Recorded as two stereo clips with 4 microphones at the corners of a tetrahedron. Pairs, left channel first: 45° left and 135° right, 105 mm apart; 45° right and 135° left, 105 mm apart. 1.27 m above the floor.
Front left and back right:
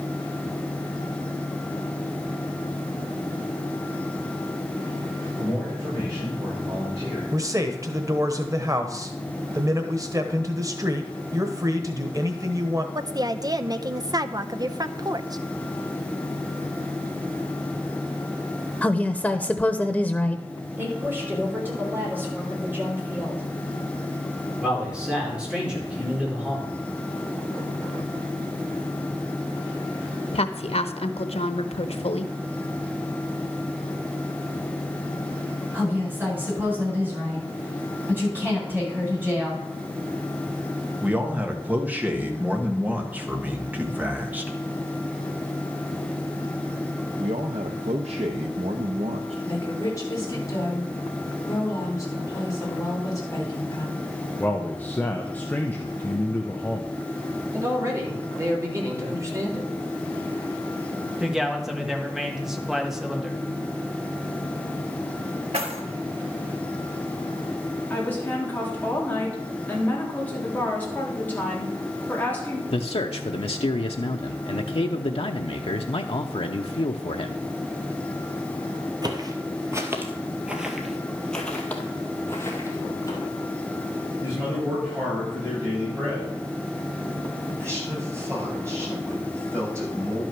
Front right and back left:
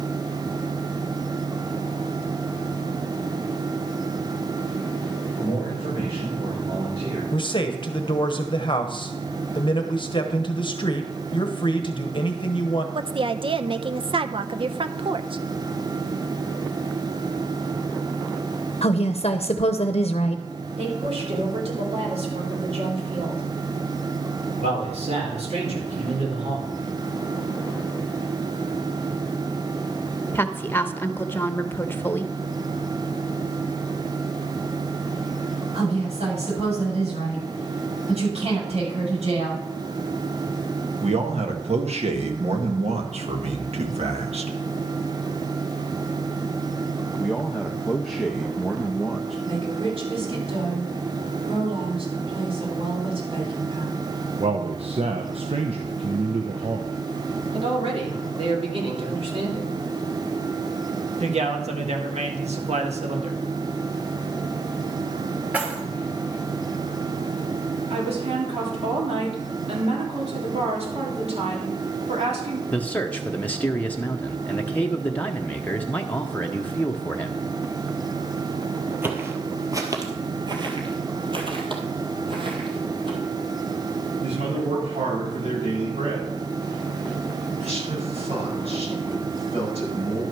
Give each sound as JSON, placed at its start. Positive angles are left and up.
{"t": 5.4, "sound": "a man speaking", "azimuth_deg": 170, "distance_m": 5.0}
{"t": 7.3, "sound": "a man speaking", "azimuth_deg": -80, "distance_m": 1.1}
{"t": 12.9, "sound": "a woman speaking", "azimuth_deg": 170, "distance_m": 0.6}
{"t": 18.8, "sound": "a woman speaking", "azimuth_deg": -35, "distance_m": 0.7}
{"t": 20.8, "sound": "a woman speaking", "azimuth_deg": 155, "distance_m": 4.0}
{"t": 24.6, "sound": "a man speaking", "azimuth_deg": 145, "distance_m": 4.5}
{"t": 30.3, "sound": "a woman speaking", "azimuth_deg": 25, "distance_m": 0.9}
{"t": 35.7, "sound": "a woman speaking", "azimuth_deg": 155, "distance_m": 7.5}
{"t": 41.0, "sound": "a man speaking", "azimuth_deg": 150, "distance_m": 1.5}
{"t": 47.2, "sound": "a man speaking", "azimuth_deg": -135, "distance_m": 0.9}
{"t": 49.5, "sound": "a woman speaking", "azimuth_deg": 105, "distance_m": 4.0}
{"t": 54.4, "sound": "a man speaking", "azimuth_deg": 120, "distance_m": 0.8}
{"t": 57.5, "sound": "a man speaking", "azimuth_deg": 165, "distance_m": 3.0}
{"t": 61.2, "sound": "a man speaking", "azimuth_deg": 140, "distance_m": 1.4}
{"t": 65.5, "sound": "keys jangling", "azimuth_deg": -150, "distance_m": 2.5}
{"t": 67.9, "sound": "a woman speaking", "azimuth_deg": 120, "distance_m": 3.5}
{"t": 72.7, "sound": "a man speaking", "azimuth_deg": 30, "distance_m": 0.7}
{"t": 79.0, "sound": "footsteps", "azimuth_deg": -160, "distance_m": 1.8}
{"t": 84.2, "sound": "a man speaking", "azimuth_deg": 145, "distance_m": 6.0}
{"t": 87.6, "sound": "a man speaking", "azimuth_deg": 160, "distance_m": 6.0}